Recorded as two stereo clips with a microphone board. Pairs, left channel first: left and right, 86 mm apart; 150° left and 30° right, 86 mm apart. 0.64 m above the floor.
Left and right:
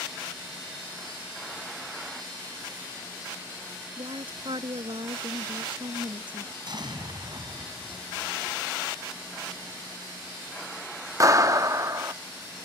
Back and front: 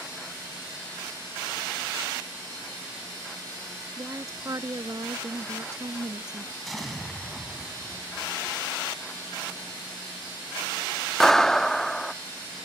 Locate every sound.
4.0 s a woman speaking: 85° right; by 6.5 s 70° right
6.7 s an explosion: 120° right
11.2 s a clap: 125° right